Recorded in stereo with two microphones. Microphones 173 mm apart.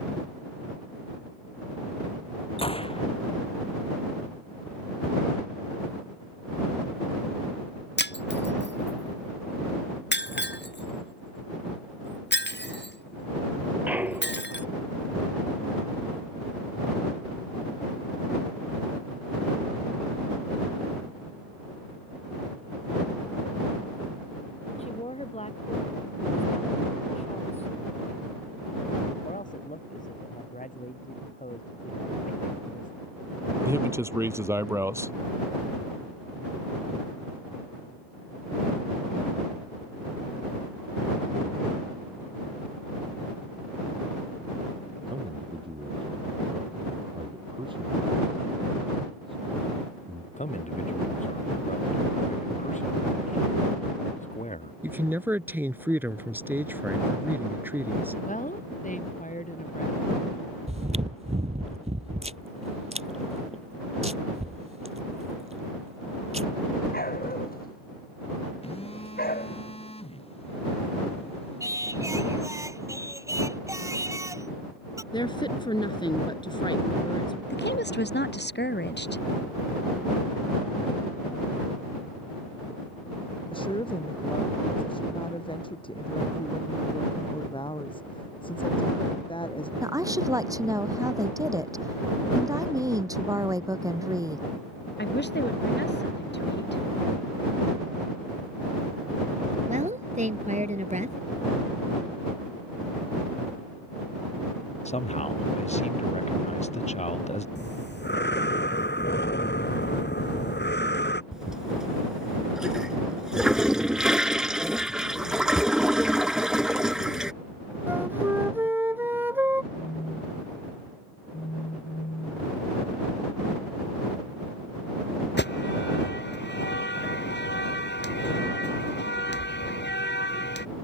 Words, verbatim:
Black shorts. Or else it looked as if it had gradually decomposed to the hypnotist raised his eyebrows. Some individuals are You can never attain freedom from stage fright by reading a treatise. Well, they fired in a breath. They're fit for nothing but to frighten birds. The chemist was not discouraged. Observing the blood, I should not have ventured to interrupt you when you were working out of hours, since I took that as... Now, I should like to know how they did it, and I mean to borrow a book and read. I wish they would bring us something to eat. Well, they inquired in a breath. Somehow, I seemed to recognize the child as...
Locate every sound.
2.6 s a gunshot: 30° left (ahead or behind)
8.0 s breaking glass: 80° left
13.9 s a clunk: 10° right (ahead or behind)
24.8 s a woman speaking: 40° left (ahead or behind)
29.2 s a man speaking: 50° left (ahead or behind)
33.6 s a man speaking: 15° right (ahead or behind)
45.1 s a man speaking: 30° right (ahead or behind)
50.4 s a man speaking: 45° left (ahead or behind)
54.8 s a man speaking: 10° right (ahead or behind)
58.2 s a woman speaking: 50° left (ahead or behind)
60.7 s chewing: 40° right (ahead or behind)
66.9 s a dog barking: 60° left (ahead or behind)
68.6 s a phone buzzing: 35° left (ahead or behind)
71.6 s singing: 20° right (ahead or behind)
75.1 s a woman speaking: 25° left (ahead or behind)
77.5 s a woman speaking: 80° left
83.5 s a woman speaking: 30° left (ahead or behind)
89.8 s a woman speaking: 20° right (ahead or behind)
95.0 s a woman speaking: 80° left
99.7 s a woman speaking: 45° right (ahead or behind)
104.8 s a man speaking: 40° left (ahead or behind)
107.5 s breathing: 80° left
111.3 s a toilet flushing: 5° right (ahead or behind)
117.9 s a flute: 10° right (ahead or behind)
119.7 s a phone buzzing: 60° left (ahead or behind)
125.4 s an alarm: 85° left